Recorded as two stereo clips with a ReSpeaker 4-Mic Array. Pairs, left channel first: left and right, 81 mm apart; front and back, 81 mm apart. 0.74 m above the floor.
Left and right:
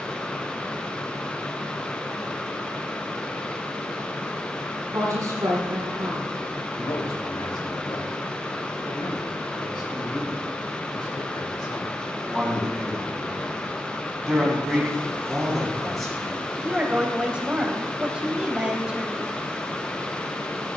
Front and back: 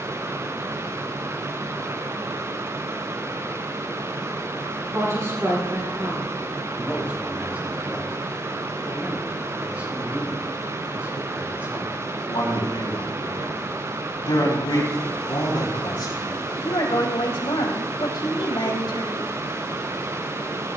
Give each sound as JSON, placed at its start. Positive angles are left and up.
{"t": 4.9, "sound": "a woman speaking", "azimuth_deg": -130, "distance_m": 8.5}
{"t": 6.7, "sound": "a man speaking", "azimuth_deg": 110, "distance_m": 4.0}
{"t": 12.3, "sound": "a man speaking", "azimuth_deg": 0, "distance_m": 5.5}
{"t": 16.5, "sound": "a woman speaking", "azimuth_deg": -15, "distance_m": 3.0}